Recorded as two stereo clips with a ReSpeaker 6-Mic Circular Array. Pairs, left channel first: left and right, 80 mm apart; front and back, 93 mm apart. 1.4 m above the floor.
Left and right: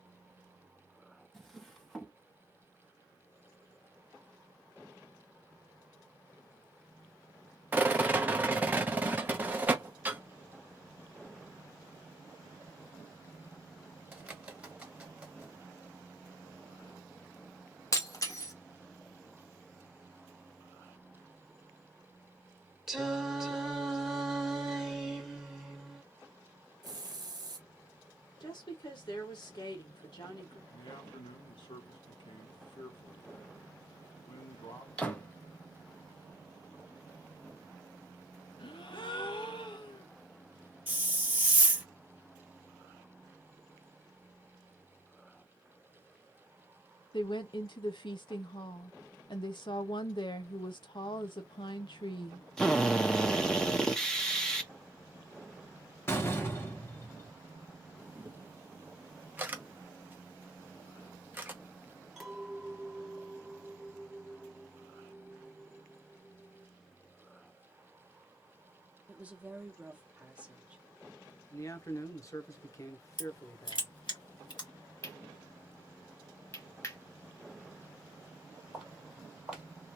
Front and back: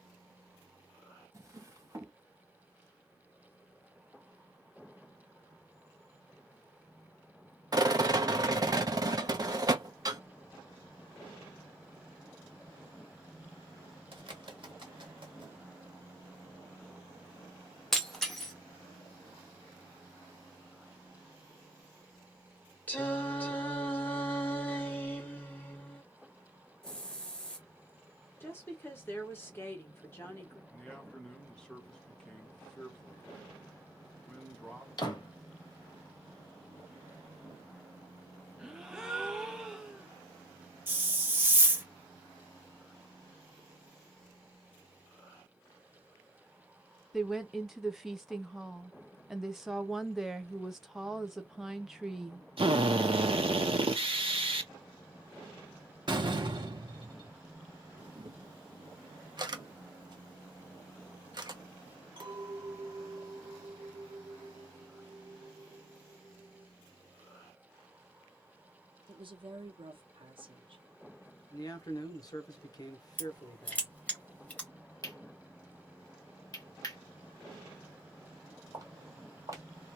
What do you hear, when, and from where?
1.3 s a drawer: 175° left, 0.9 m
7.7 s a rattle: 150° right, 0.6 m
14.1 s a bird: 165° right, 1.4 m
17.9 s breaking glass: 85° left, 0.9 m
22.9 s singing: 10° right, 1.1 m
26.8 s a hiss: 80° right, 0.6 m
28.4 s a woman speaking: 65° left, 1.4 m
30.7 s a man speaking: 80° left, 1.5 m
35.0 s a door slam: 20° left, 0.9 m
38.6 s a gasp: 95° left, 0.5 m
40.9 s a hiss: 140° right, 0.9 m
47.1 s a woman speaking: 95° left, 0.5 m
52.6 s a drill: 170° left, 0.8 m
56.1 s a door slam: 150° left, 0.8 m
58.0 s a camera shutter: 155° right, 0.7 m
62.2 s a clink: straight behind, 1.4 m
69.1 s a woman speaking: 165° right, 0.9 m
71.5 s a man speaking: 40° left, 0.7 m
73.2 s crushing: 75° left, 1.6 m
75.0 s cutlery clinking: 40° left, 1.3 m
78.7 s footsteps: 165° right, 1.7 m